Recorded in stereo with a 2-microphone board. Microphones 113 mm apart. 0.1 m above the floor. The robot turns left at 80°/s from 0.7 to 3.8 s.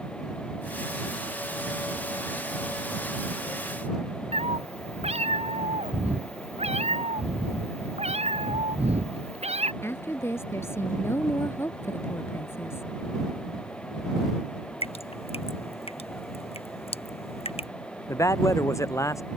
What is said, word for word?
After this, there seemed no more hope for the poor princess. The bad weather was at last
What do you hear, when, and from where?
4.3 s a cat meowing: 75° right (ahead or behind)
9.8 s a woman speaking: 25° left (ahead or behind)
14.8 s dripping: 60° left (ahead or behind)
18.1 s a man speaking: 25° left (ahead or behind)